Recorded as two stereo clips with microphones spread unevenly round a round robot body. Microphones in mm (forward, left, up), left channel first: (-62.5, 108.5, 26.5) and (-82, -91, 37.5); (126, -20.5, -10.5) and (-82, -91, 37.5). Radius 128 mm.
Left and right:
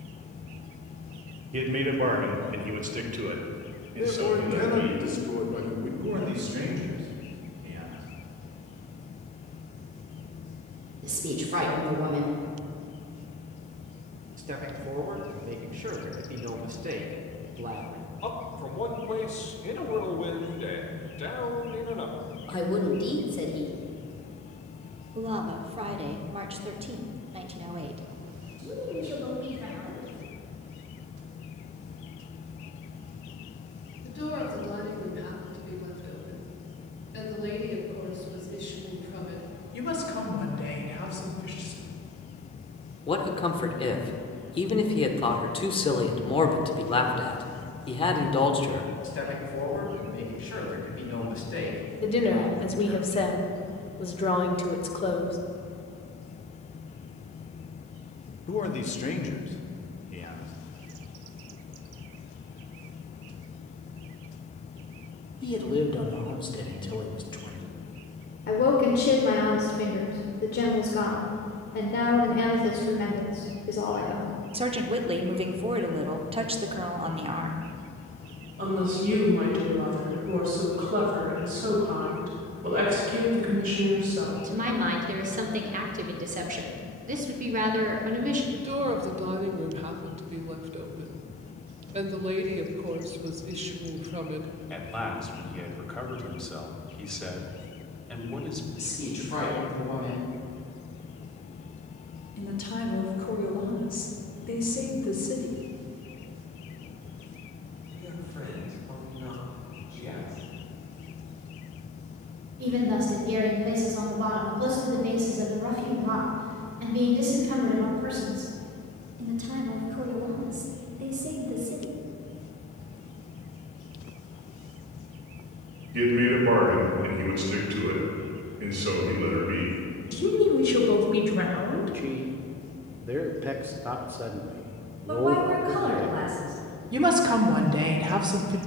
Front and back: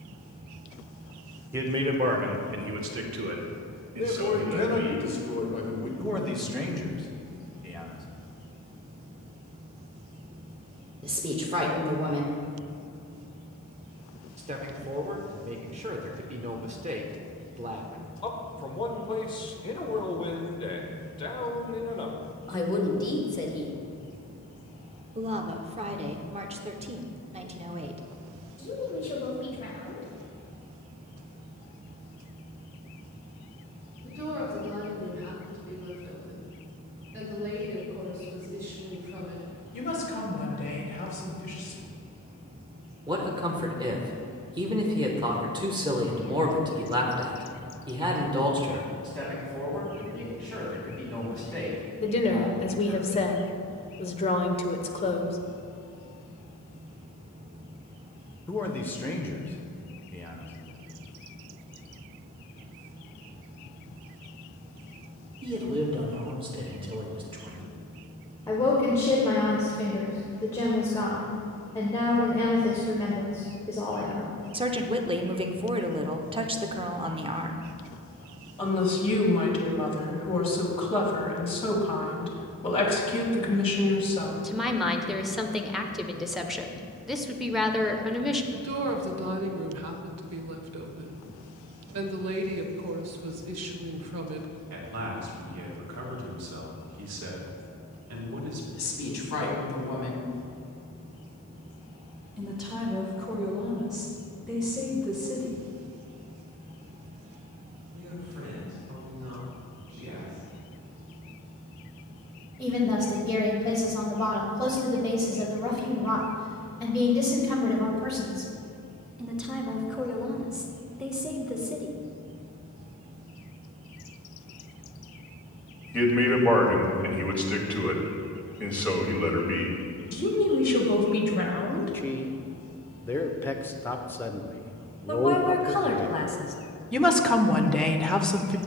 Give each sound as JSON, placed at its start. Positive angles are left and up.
{"t": 1.5, "sound": "a man speaking", "azimuth_deg": -70, "distance_m": 1.0}
{"t": 4.0, "sound": "a man speaking", "azimuth_deg": 60, "distance_m": 1.5}
{"t": 6.0, "sound": "a man speaking", "azimuth_deg": -60, "distance_m": 1.9}
{"t": 11.0, "sound": "a woman speaking", "azimuth_deg": -95, "distance_m": 1.3}
{"t": 14.4, "sound": "a man speaking", "azimuth_deg": -100, "distance_m": 1.0}
{"t": 18.2, "sound": "a man speaking", "azimuth_deg": 60, "distance_m": 1.1}
{"t": 22.5, "sound": "a woman speaking", "azimuth_deg": 50, "distance_m": 1.4}
{"t": 25.1, "sound": "a woman speaking", "azimuth_deg": -105, "distance_m": 0.8}
{"t": 28.6, "sound": "a woman speaking", "azimuth_deg": -20, "distance_m": 1.9}
{"t": 34.0, "sound": "a woman speaking", "azimuth_deg": 115, "distance_m": 3.0}
{"t": 39.7, "sound": "a woman speaking", "azimuth_deg": 65, "distance_m": 2.0}
{"t": 43.1, "sound": "a man speaking", "azimuth_deg": 120, "distance_m": 1.1}
{"t": 49.0, "sound": "a man speaking", "azimuth_deg": 100, "distance_m": 3.0}
{"t": 52.0, "sound": "a woman speaking", "azimuth_deg": 40, "distance_m": 0.9}
{"t": 58.5, "sound": "a man speaking", "azimuth_deg": 75, "distance_m": 0.9}
{"t": 65.4, "sound": "a man speaking", "azimuth_deg": 125, "distance_m": 1.4}
{"t": 68.5, "sound": "a woman speaking", "azimuth_deg": 85, "distance_m": 1.0}
{"t": 74.5, "sound": "a woman speaking", "azimuth_deg": -100, "distance_m": 0.7}
{"t": 78.6, "sound": "a woman speaking", "azimuth_deg": -40, "distance_m": 2.5}
{"t": 84.4, "sound": "a woman speaking", "azimuth_deg": -60, "distance_m": 1.0}
{"t": 88.5, "sound": "a woman speaking", "azimuth_deg": -155, "distance_m": 1.3}
{"t": 94.7, "sound": "a man speaking", "azimuth_deg": 170, "distance_m": 2.0}
{"t": 98.7, "sound": "a woman speaking", "azimuth_deg": 20, "distance_m": 2.5}
{"t": 102.4, "sound": "a woman speaking", "azimuth_deg": 100, "distance_m": 1.3}
{"t": 107.9, "sound": "a man speaking", "azimuth_deg": 155, "distance_m": 2.5}
{"t": 112.6, "sound": "a woman speaking", "azimuth_deg": -45, "distance_m": 1.9}
{"t": 119.2, "sound": "a woman speaking", "azimuth_deg": -60, "distance_m": 1.3}
{"t": 125.9, "sound": "a man speaking", "azimuth_deg": -60, "distance_m": 2.0}
{"t": 130.1, "sound": "a woman speaking", "azimuth_deg": 55, "distance_m": 1.6}
{"t": 131.9, "sound": "a man speaking", "azimuth_deg": -20, "distance_m": 0.8}
{"t": 135.1, "sound": "a woman speaking", "azimuth_deg": -40, "distance_m": 2.0}
{"t": 136.9, "sound": "a woman speaking", "azimuth_deg": -40, "distance_m": 0.8}